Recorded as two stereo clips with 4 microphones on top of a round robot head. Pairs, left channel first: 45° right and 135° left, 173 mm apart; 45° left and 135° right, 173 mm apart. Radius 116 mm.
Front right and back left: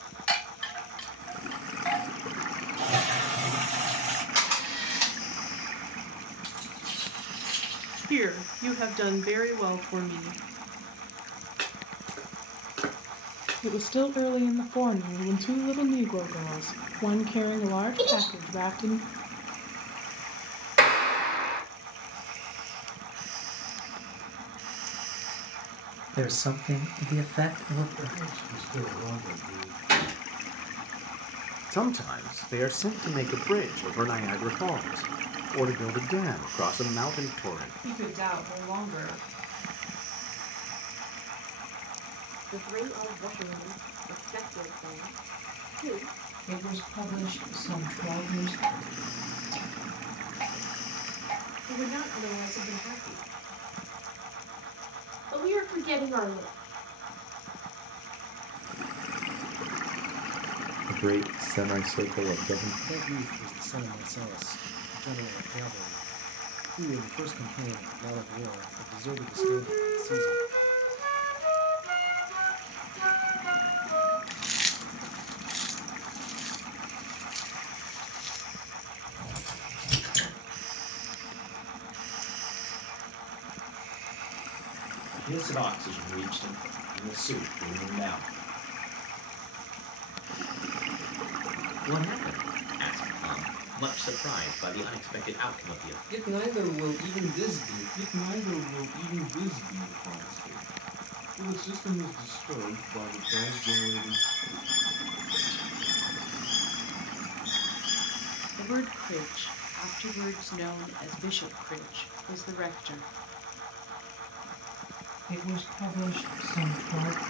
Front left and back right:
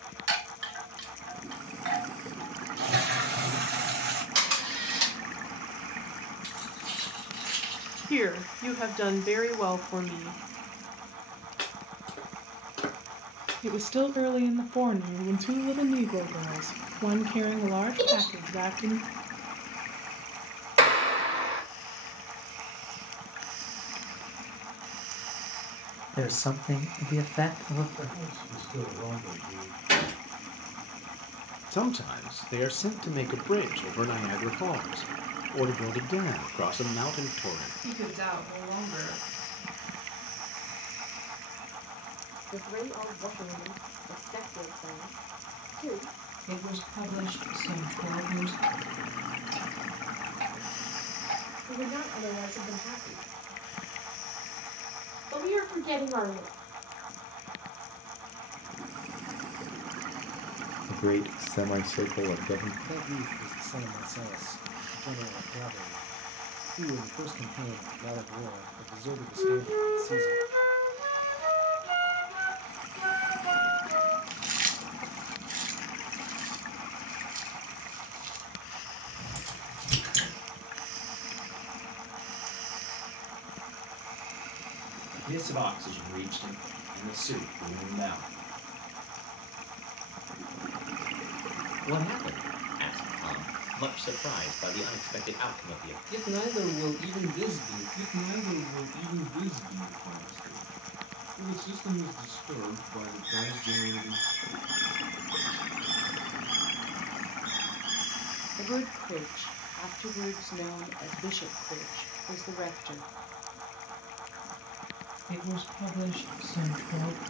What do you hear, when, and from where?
0.3 s a chime: 130° right, 1.7 m
2.8 s a toilet flushing: 170° right, 0.5 m
4.3 s a camera shutter: 145° right, 1.6 m
6.4 s keys jangling: straight behind, 2 m
8.1 s a woman speaking: 125° left, 0.7 m
11.6 s chopping: 110° left, 1.2 m
13.6 s a woman speaking: 95° right, 0.6 m
18.0 s a giggle: 170° right, 1.9 m
20.8 s a clap: 170° left, 3 m
26.2 s a man speaking: 120° left, 1.1 m
28.0 s a man speaking: 170° left, 3 m
29.9 s a door slam: 175° left, 2 m
31.7 s a man speaking: 20° left, 0.6 m
37.8 s a woman speaking: 175° right, 1.5 m
42.5 s a woman speaking: 120° left, 0.6 m
46.5 s a woman speaking: 90° right, 2.0 m
48.6 s dripping: 175° right, 2.5 m
51.7 s a woman speaking: 160° left, 3 m
55.3 s a woman speaking: 155° left, 1.7 m
60.9 s a man speaking: 95° left, 0.5 m
62.8 s a man speaking: 165° left, 0.5 m
69.4 s a flute: 160° left, 1.4 m
74.3 s chewing: 135° right, 0.6 m
79.1 s a crack: 130° right, 1.9 m
85.2 s a man speaking: 105° right, 1.5 m
91.9 s a man speaking: 20° right, 0.9 m
96.1 s a man speaking: 170° left, 2.5 m
98.0 s a man speaking: 160° right, 1.0 m
103.2 s a bird: 55° right, 0.5 m
108.6 s a woman speaking: 30° right, 0.5 m
115.3 s a woman speaking: straight ahead, 1.1 m